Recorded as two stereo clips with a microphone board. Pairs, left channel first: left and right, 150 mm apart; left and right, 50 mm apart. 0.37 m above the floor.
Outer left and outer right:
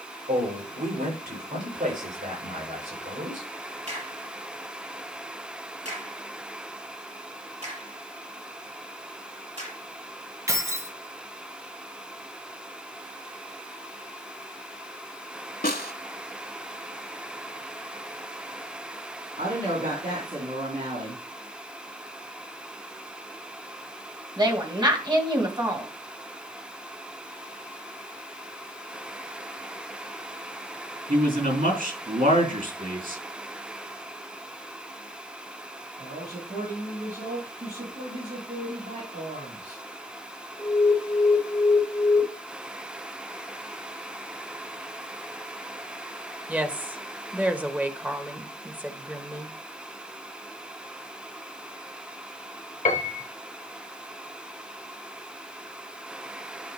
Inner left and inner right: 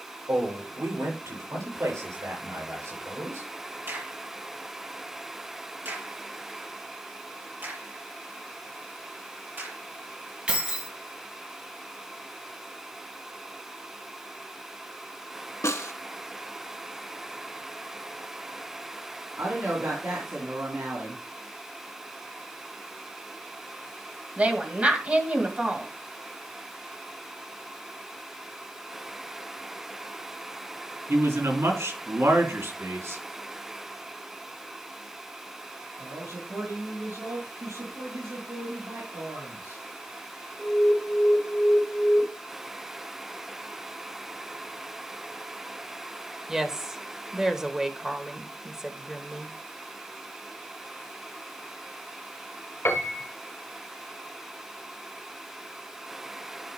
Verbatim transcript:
Oh, we went to twenty places that night, I suppose. I don't know about that, said Laura Malley. They were not in uniform. He was in a much larger space. All supporting the result to support his ability hot arms. Yes, there's a way, Carly, he said grimly.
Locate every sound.
0.3 s a man speaking: 80° right, 6.5 m
3.9 s a crack: 50° right (ahead or behind), 4.5 m
10.5 s keys jangling: 20° right (ahead or behind), 1.7 m
15.6 s a snare drum: 80° left, 0.8 m
19.4 s a woman speaking: 65° right (ahead or behind), 3 m
24.4 s a woman speaking: 30° right (ahead or behind), 2 m
31.1 s a man speaking: 70° right (ahead or behind), 3 m
36.0 s a man speaking: 60° right (ahead or behind), 6.5 m
40.6 s an alarm: 25° left (ahead or behind), 2.5 m
46.5 s a woman speaking: 10° right (ahead or behind), 1.1 m
52.9 s a piano: 50° left (ahead or behind), 1.5 m